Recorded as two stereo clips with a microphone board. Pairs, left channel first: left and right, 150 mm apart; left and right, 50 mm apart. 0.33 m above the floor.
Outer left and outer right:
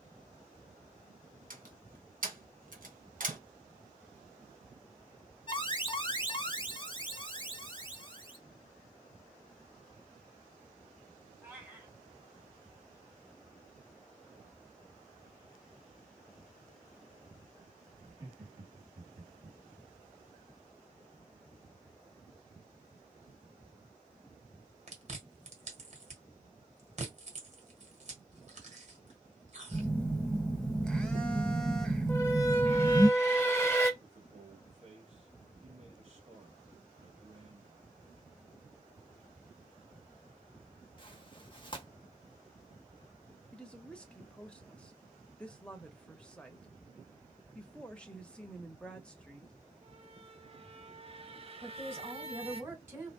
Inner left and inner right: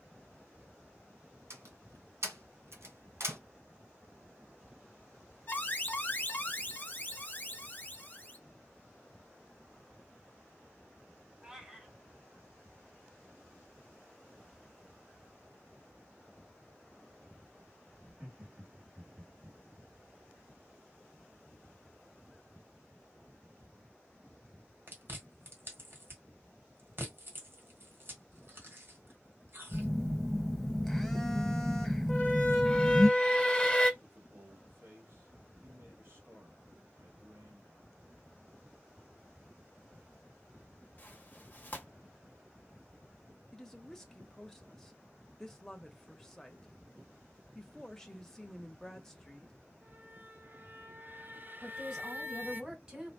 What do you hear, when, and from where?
1.5 s a door slam: 65° right (ahead or behind), 1.5 m
5.5 s an alarm: 35° left (ahead or behind), 0.7 m
11.4 s a cat meowing: 15° right (ahead or behind), 1.3 m
18.0 s laughter: 25° right (ahead or behind), 1.3 m
24.9 s chewing: 50° right (ahead or behind), 1.6 m
29.7 s a phone buzzing: 5° left (ahead or behind), 1.0 m
32.1 s a squeak: 20° left (ahead or behind), 1.2 m
34.0 s a man speaking: 40° right (ahead or behind), 1.1 m
41.0 s tearing paper: 35° left (ahead or behind), 0.9 m
43.5 s a woman speaking: 5° left (ahead or behind), 0.9 m
49.8 s a squeak: 40° right (ahead or behind), 0.5 m
51.6 s a woman speaking: 15° right (ahead or behind), 2.0 m